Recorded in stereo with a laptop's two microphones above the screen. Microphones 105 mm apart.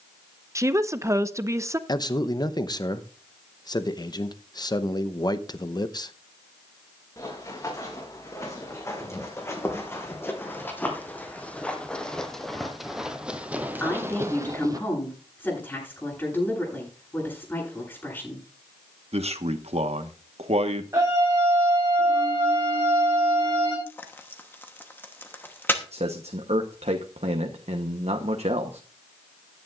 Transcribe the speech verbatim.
She was supposed to be so. "Absolutely nothing, sir," said the agent, suddenly white to the lips. "I beg you to come home," said the tax collector deliberately, with a spiteful expression. This reply, quiet. Says it's an Earth-type planet and not much else.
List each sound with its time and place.
0.6 s a woman speaking: 25° right (ahead or behind), 0.7 m
1.9 s a man speaking: 40° left (ahead or behind), 0.8 m
7.2 s running footsteps: 30° left (ahead or behind), 4.5 m; by 14.8 s 35° right (ahead or behind), 1.6 m
13.8 s a woman speaking: 15° left (ahead or behind), 10 m
19.1 s a man speaking: 70° right (ahead or behind), 1.4 m
20.9 s a scream: 30° right (ahead or behind), 5 m
23.9 s frying: 20° left (ahead or behind), 1.1 m
25.9 s a man speaking: 75° right (ahead or behind), 1.0 m